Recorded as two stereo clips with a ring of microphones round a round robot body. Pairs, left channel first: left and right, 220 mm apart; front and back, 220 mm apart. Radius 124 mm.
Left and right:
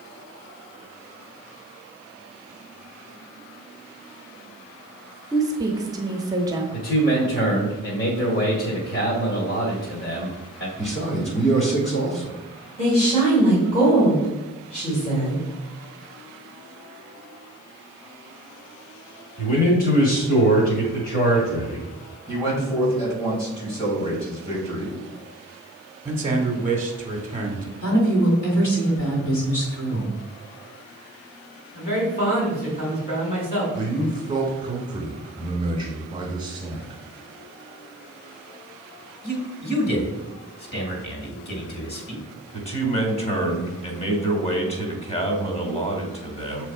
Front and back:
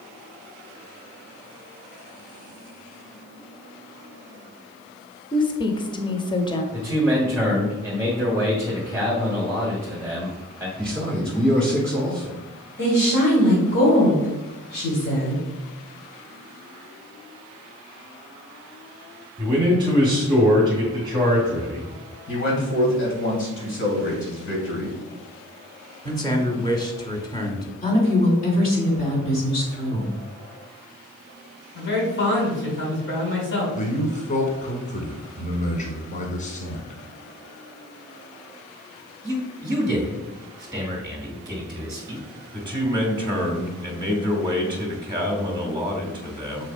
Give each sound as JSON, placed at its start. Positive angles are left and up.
{"t": 5.3, "sound": "a woman speaking", "azimuth_deg": -40, "distance_m": 0.8}
{"t": 6.7, "sound": "a man speaking", "azimuth_deg": 105, "distance_m": 1.7}
{"t": 10.8, "sound": "a man speaking", "azimuth_deg": 80, "distance_m": 1.6}
{"t": 12.8, "sound": "a woman speaking", "azimuth_deg": 30, "distance_m": 2.5}
{"t": 19.4, "sound": "a man speaking", "azimuth_deg": 115, "distance_m": 1.8}
{"t": 22.3, "sound": "a man speaking", "azimuth_deg": 25, "distance_m": 3.0}
{"t": 26.1, "sound": "a man speaking", "azimuth_deg": -35, "distance_m": 1.5}
{"t": 27.8, "sound": "a woman speaking", "azimuth_deg": 60, "distance_m": 3.0}
{"t": 31.8, "sound": "a man speaking", "azimuth_deg": 35, "distance_m": 3.0}
{"t": 33.8, "sound": "a man speaking", "azimuth_deg": -30, "distance_m": 1.1}
{"t": 39.2, "sound": "a man speaking", "azimuth_deg": 110, "distance_m": 2.5}
{"t": 42.5, "sound": "a man speaking", "azimuth_deg": 125, "distance_m": 1.6}